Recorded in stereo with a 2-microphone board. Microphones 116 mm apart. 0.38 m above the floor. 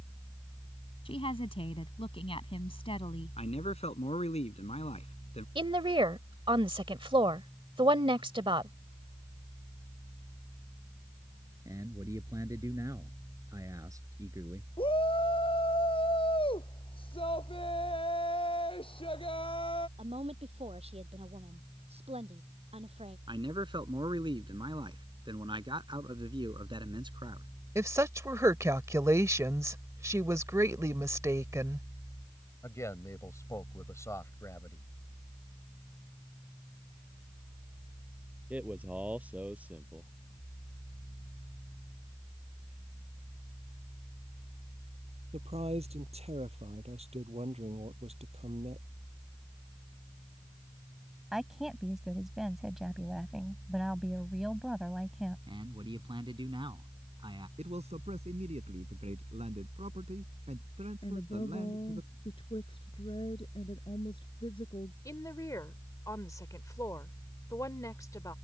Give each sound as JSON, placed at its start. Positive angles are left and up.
{"t": 1.1, "sound": "a woman speaking", "side_deg": 55}
{"t": 3.4, "sound": "a man speaking", "side_deg": 65}
{"t": 5.5, "sound": "a woman speaking", "side_deg": -45}
{"t": 11.7, "sound": "a man speaking", "side_deg": -30}
{"t": 14.8, "sound": "a shout", "side_deg": 50}
{"t": 20.0, "sound": "a woman speaking", "side_deg": -60}
{"t": 23.3, "sound": "a man speaking", "side_deg": -45}
{"t": 27.8, "sound": "a woman speaking", "side_deg": -25}
{"t": 32.6, "sound": "a man speaking", "side_deg": 25}
{"t": 38.5, "sound": "a man speaking", "side_deg": -15}
{"t": 45.3, "sound": "a man speaking", "side_deg": -65}
{"t": 51.3, "sound": "a woman speaking", "side_deg": -5}
{"t": 55.5, "sound": "a man speaking", "side_deg": -45}
{"t": 57.6, "sound": "a man speaking", "side_deg": -70}
{"t": 61.0, "sound": "a woman speaking", "side_deg": 45}
{"t": 65.0, "sound": "a woman speaking", "side_deg": 30}